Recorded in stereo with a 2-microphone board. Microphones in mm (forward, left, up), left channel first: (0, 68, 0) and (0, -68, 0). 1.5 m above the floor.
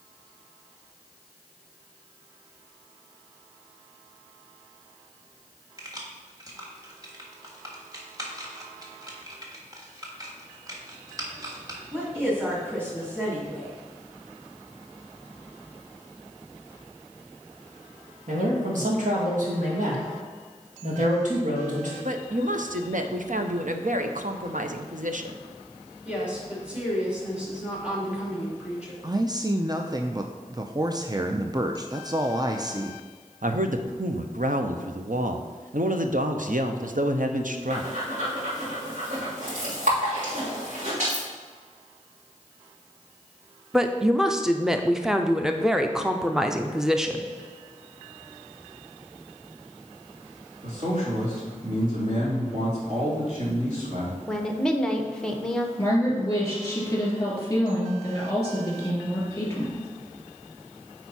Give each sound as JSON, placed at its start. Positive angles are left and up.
{"t": 5.8, "sound": "keys jangling", "side_deg": -25, "distance_m": 1.4}
{"t": 11.9, "sound": "a woman speaking", "side_deg": -15, "distance_m": 3.5}
{"t": 18.3, "sound": "a man speaking", "side_deg": -65, "distance_m": 2.5}
{"t": 22.1, "sound": "a woman speaking", "side_deg": -70, "distance_m": 0.7}
{"t": 26.1, "sound": "a woman speaking", "side_deg": -10, "distance_m": 2.5}
{"t": 29.0, "sound": "a man speaking", "side_deg": -30, "distance_m": 0.5}
{"t": 33.4, "sound": "a man speaking", "side_deg": -75, "distance_m": 0.7}
{"t": 37.7, "sound": "breathing", "side_deg": -65, "distance_m": 3.0}
{"t": 43.7, "sound": "a woman speaking", "side_deg": -5, "distance_m": 0.5}
{"t": 50.6, "sound": "a man speaking", "side_deg": -75, "distance_m": 3.0}
{"t": 54.3, "sound": "a woman speaking", "side_deg": 5, "distance_m": 1.0}
{"t": 55.8, "sound": "a woman speaking", "side_deg": 20, "distance_m": 3.0}